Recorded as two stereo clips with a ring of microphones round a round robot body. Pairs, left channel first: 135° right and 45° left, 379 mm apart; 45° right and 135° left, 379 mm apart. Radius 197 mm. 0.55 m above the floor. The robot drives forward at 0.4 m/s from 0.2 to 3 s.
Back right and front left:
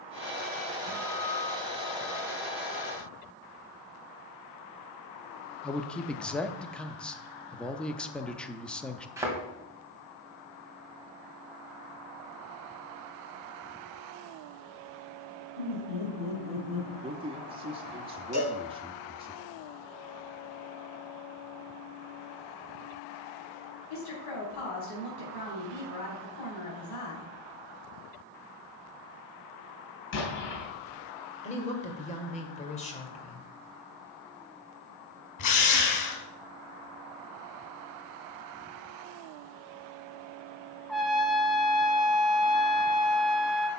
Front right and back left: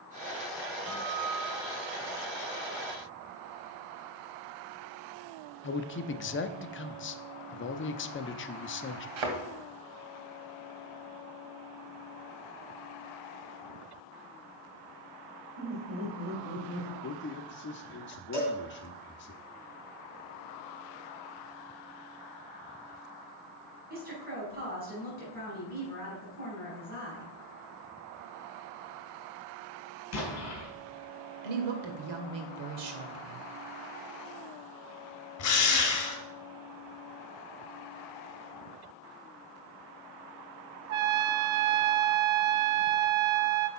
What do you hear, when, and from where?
0.9 s a guitar: 165° right, 5 m; by 3.0 s 170° right, 6 m
5.6 s a man speaking: 50° right, 0.6 m
9.2 s a thud: 130° left, 2 m
15.6 s laughter: 105° right, 3 m
17.0 s a man speaking: 20° right, 0.8 m
18.3 s a cowbell: 165° right, 4 m
23.9 s a woman speaking: 160° right, 4 m
30.1 s an explosion: 95° right, 3.5 m
31.4 s a woman speaking: 150° left, 1.9 m
35.4 s a drill: 90° right, 2.5 m
40.9 s a trumpet: 135° left, 0.7 m